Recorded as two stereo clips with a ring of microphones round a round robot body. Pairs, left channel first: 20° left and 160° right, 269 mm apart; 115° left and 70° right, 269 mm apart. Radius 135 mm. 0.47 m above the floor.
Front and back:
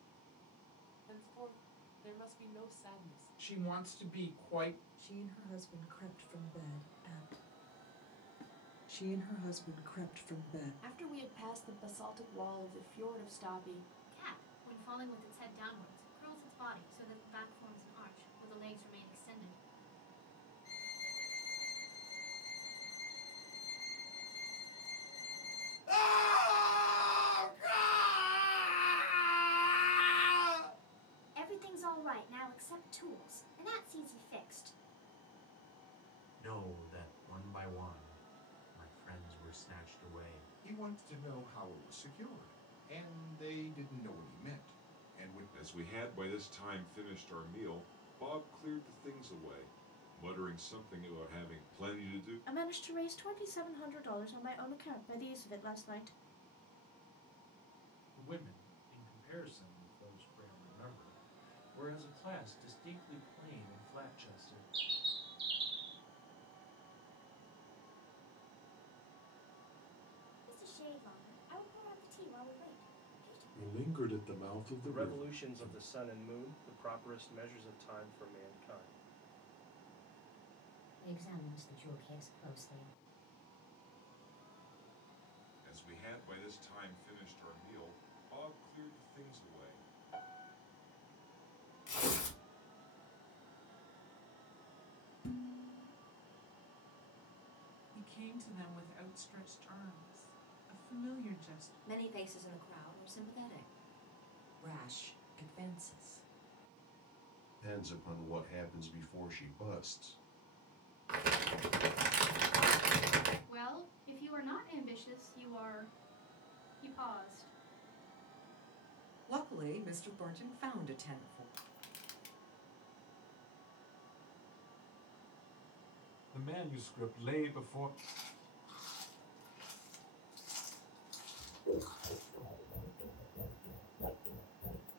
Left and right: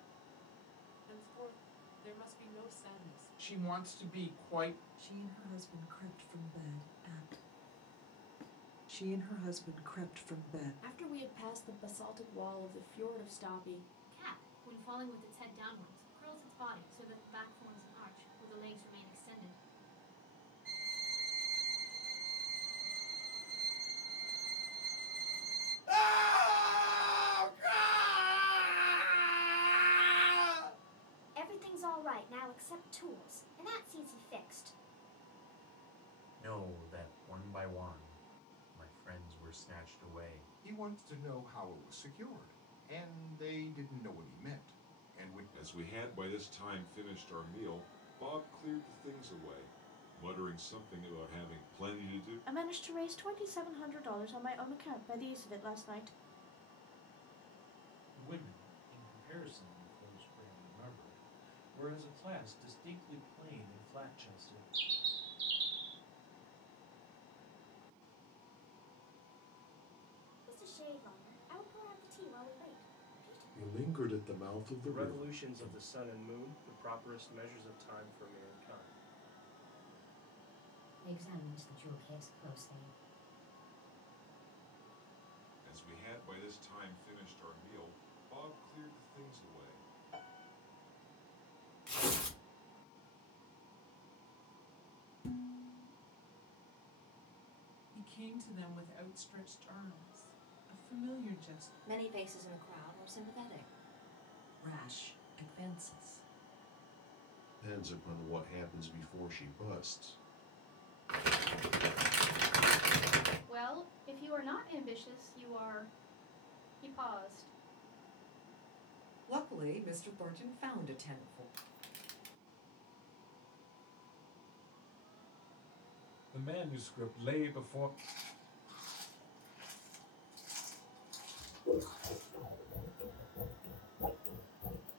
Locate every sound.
1.1 s a woman speaking: 95° left, 0.9 m
3.4 s a woman speaking: 45° left, 1.7 m
5.0 s a woman speaking: 55° right, 1.2 m
7.3 s a squeak: 70° left, 0.6 m
8.9 s a woman speaking: 25° left, 0.7 m
10.8 s a woman speaking: 110° left, 1.0 m
14.1 s a woman speaking: 5° left, 1.9 m
20.6 s a violin: 55° right, 1.0 m
25.9 s a scream: 45° left, 2 m
31.4 s a woman speaking: 30° left, 2 m
36.4 s a man speaking: 20° left, 2 m
40.6 s a man speaking: 5° right, 1.2 m
45.5 s a man speaking: 75° right, 1.4 m
52.5 s a woman speaking: 15° left, 0.8 m
58.2 s a man speaking: straight ahead, 1.5 m
64.7 s a bird: 85° right, 0.9 m
70.5 s a woman speaking: 35° left, 1.6 m
73.5 s a man speaking: 25° left, 0.7 m
74.8 s a man speaking: 55° right, 1.2 m
81.0 s a woman speaking: 35° left, 1.8 m
85.6 s a man speaking: 5° left, 1.9 m
90.1 s a piano: 10° left, 1.8 m
91.9 s tearing paper: 25° left, 1.5 m
95.2 s dishes clattering: 60° left, 2.5 m
97.9 s a woman speaking: 50° left, 3 m
101.9 s a woman speaking: 10° right, 1.2 m
104.6 s a woman speaking: 85° right, 1.6 m
107.6 s a man speaking: 50° left, 2.5 m
111.1 s crumpling: 100° right, 0.9 m
113.5 s a woman speaking: 20° left, 1.9 m
119.3 s a woman speaking: 125° right, 1.0 m
121.5 s crushing: 15° right, 0.8 m
126.3 s a man speaking: 25° left, 2 m
128.0 s chewing: 15° left, 1.3 m
131.4 s scissors: 65° left, 1.1 m